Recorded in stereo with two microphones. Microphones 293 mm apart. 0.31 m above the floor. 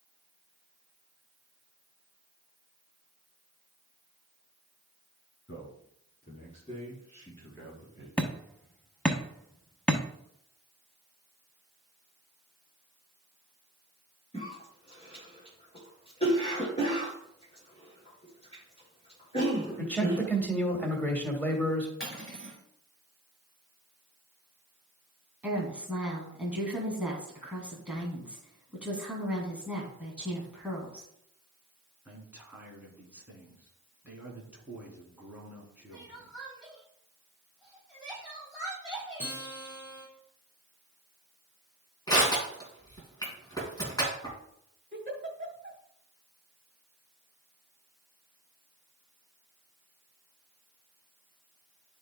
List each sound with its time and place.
5.5 s a man speaking: 45° left (ahead or behind), 3.5 m; by 8.1 s centre (ahead or behind), 4.5 m
8.2 s hammering: 5° left (ahead or behind), 1.0 m
14.3 s a cough: 20° left (ahead or behind), 5 m
19.8 s a man speaking: 5° left (ahead or behind), 1.7 m
22.0 s cutlery clinking: 40° left (ahead or behind), 2.5 m
25.4 s a woman speaking: 5° right (ahead or behind), 2.5 m
32.0 s a man speaking: 5° right (ahead or behind), 2.5 m
35.9 s crying: 5° right (ahead or behind), 4 m
39.2 s a guitar: 30° left (ahead or behind), 4.5 m
42.1 s crushing: 10° left (ahead or behind), 3 m
44.9 s a giggle: 40° right (ahead or behind), 1.8 m